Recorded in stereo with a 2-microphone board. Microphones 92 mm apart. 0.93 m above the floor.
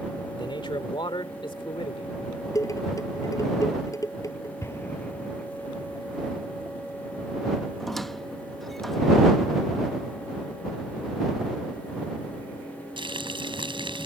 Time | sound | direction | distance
0.4 | a man speaking | 60° left (ahead or behind) | ?
2.5 | dishes clattering | 35° left (ahead or behind) | ?
4.6 | an explosion | 30° left (ahead or behind) | ?
7.8 | a squeak | 5° left (ahead or behind) | ?
13.0 | frying | 65° right (ahead or behind) | ?